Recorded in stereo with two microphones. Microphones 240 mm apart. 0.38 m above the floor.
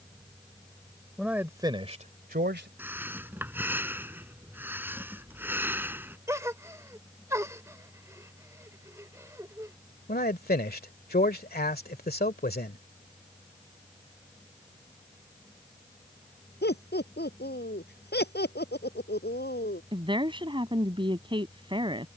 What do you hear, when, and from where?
1.2 s a man speaking: centre (ahead or behind); by 2.7 s 50° right (ahead or behind)
2.8 s breathing: 10° right (ahead or behind)
6.3 s a gasp: 10° right (ahead or behind)
10.1 s a man speaking: 40° left (ahead or behind)
16.6 s laughter: 45° left (ahead or behind)
19.9 s a woman speaking: 20° right (ahead or behind)